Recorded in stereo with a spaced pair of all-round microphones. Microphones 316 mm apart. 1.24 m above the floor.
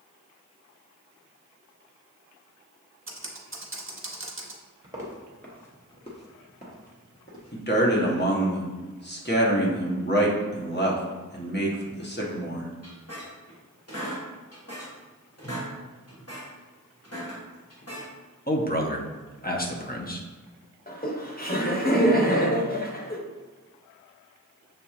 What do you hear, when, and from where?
3.1 s typing on a keyboard: 40° right (ahead or behind), 0.8 m
4.8 s footsteps: 15° right (ahead or behind), 1.2 m; by 8.5 s 55° left (ahead or behind), 2 m
7.5 s a man speaking: 35° left (ahead or behind), 0.9 m
12.8 s a squeak: 50° left (ahead or behind), 1.1 m
18.5 s a man speaking: 30° left (ahead or behind), 0.6 m
20.9 s laughter: 30° left (ahead or behind), 0.9 m